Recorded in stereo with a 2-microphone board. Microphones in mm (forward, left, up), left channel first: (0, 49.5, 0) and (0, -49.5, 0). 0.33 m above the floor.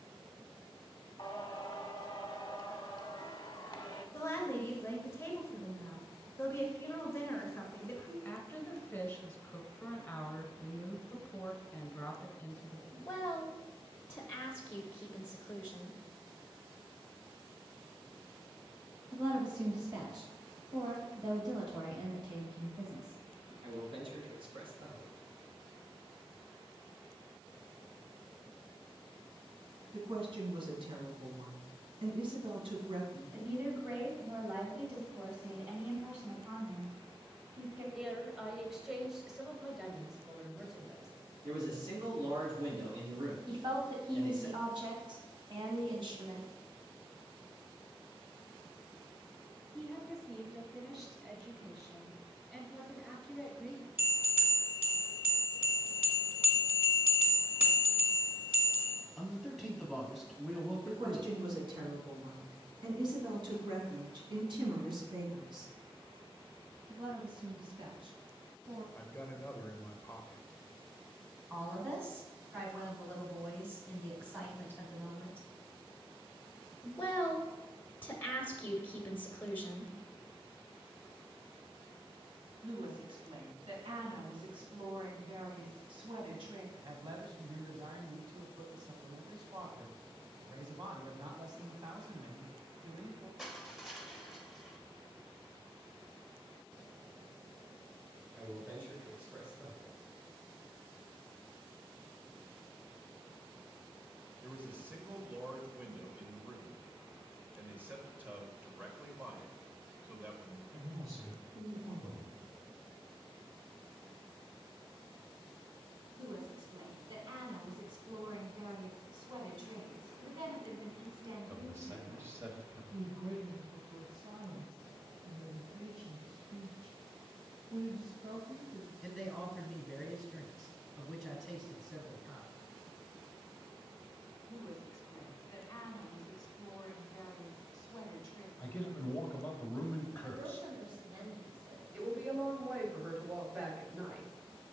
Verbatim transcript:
The landlady laid the table for them now. There'll be a funeral dinner or something. The creep. After the fish is cooked for an hour, remove the pork and drop it into the pan. Well, to ask you to keep in seclusion. The letter was soon dispatched, for, though dilatory, and entertaining human business. I will venture to express that. The question was a terrible one, and Isabel took refuge. But neither grave nor lively discourse made any impression upon him. Here I exchanged some of my diamonds for merchandise. There was a single large window in the room. He felt that he was the object and the instrument. He had received a finished education and was an accurate reader. On the thirteenth of August, we awoke. The question was a terrible one, and Isabel took refuge in timorous vagueness. The letter was soon dispatched. For I've got another in my pocket. All of us? Cried one of the little boys in the excitement of the moment. Well, to ask you to keep in seclusion. Louis explained that Anna was exploring various sweater tricks. Have letters from your desiring me to equip a supplementary squadron. Raise a bond of not less than a thousand men to reinforce. I will venture to express that. There was a single large window in the room, and they set the tub directly by it, so that when the... And now, sir, only one moment. Louis explained that Anna was exploring various sweater trades for the benefit of an East End of the second sector. We greatly prefer silence and meditation to speech. When it is spoken, it... Then they offered me various drinks, of which I tasted several kinds. Louis explained that Anna was exploring various sweater tricks. I get up and walk about the room and curse. I don't understand, he said. It will be a long way for her to walk back at night.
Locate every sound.
1.2 s singing: 45° left (ahead or behind), 0.8 m
4.1 s a woman speaking: 25° left (ahead or behind), 1.5 m
8.2 s a woman speaking: 20° left (ahead or behind), 1.3 m
12.9 s a woman speaking: 20° left (ahead or behind), 0.9 m
19.1 s a woman speaking: 50° right (ahead or behind), 1.8 m
23.6 s a man speaking: 65° right (ahead or behind), 2 m
29.9 s a woman speaking: 65° right (ahead or behind), 2.5 m
33.3 s a woman speaking: 35° right (ahead or behind), 1.7 m
37.9 s a woman speaking: 5° right (ahead or behind), 1.3 m
41.4 s a man speaking: 50° right (ahead or behind), 3 m
43.5 s a woman speaking: 55° right (ahead or behind), 2.5 m
49.7 s a woman speaking: 5° right (ahead or behind), 3 m
54.0 s a bell: 15° right (ahead or behind), 1.2 m
59.2 s a man speaking: 5° right (ahead or behind), 3 m
60.9 s a woman speaking: 55° right (ahead or behind), 2.5 m
66.9 s a woman speaking: 60° right (ahead or behind), 1.8 m
68.9 s a man speaking: 20° left (ahead or behind), 0.9 m
71.5 s a woman speaking: 25° right (ahead or behind), 3 m
76.8 s a woman speaking: 20° left (ahead or behind), 1.3 m
82.6 s a woman speaking: 60° right (ahead or behind), 3 m
86.8 s a man speaking: 45° right (ahead or behind), 1.7 m
93.4 s crushing: 5° right (ahead or behind), 1.0 m
98.3 s a man speaking: 15° right (ahead or behind), 2 m
104.4 s a man speaking: 20° right (ahead or behind), 1.1 m
110.7 s a man speaking: 40° right (ahead or behind), 3 m
116.2 s a woman speaking: 50° right (ahead or behind), 2.5 m
121.5 s a man speaking: 25° right (ahead or behind), 1.2 m
122.9 s a woman speaking: 60° right (ahead or behind), 1.5 m
129.0 s a man speaking: 5° right (ahead or behind), 2.5 m
134.5 s a woman speaking: 30° left (ahead or behind), 1.5 m
138.6 s a man speaking: 25° left (ahead or behind), 1.3 m
140.2 s a woman speaking: 50° right (ahead or behind), 2.5 m
141.9 s a woman speaking: 15° right (ahead or behind), 1.5 m